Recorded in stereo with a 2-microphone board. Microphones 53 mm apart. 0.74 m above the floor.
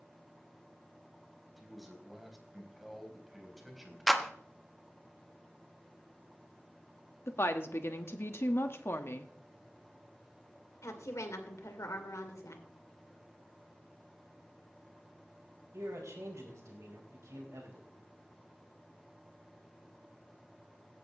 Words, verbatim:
He was at last compelled to pay attention to her. The fight is beginning to be too much for me. Patsy ran up and put her arm around his neck. Here a change in his demeanor became evident.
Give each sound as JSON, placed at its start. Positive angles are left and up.
{"t": 1.6, "sound": "a man speaking", "side_deg": 0, "distance_m": 3.5}
{"t": 4.1, "sound": "a clap", "side_deg": 0, "distance_m": 1.0}
{"t": 7.3, "sound": "a woman speaking", "side_deg": 50, "distance_m": 1.3}
{"t": 10.8, "sound": "a woman speaking", "side_deg": 75, "distance_m": 2.5}
{"t": 15.7, "sound": "a man speaking", "side_deg": -70, "distance_m": 4.0}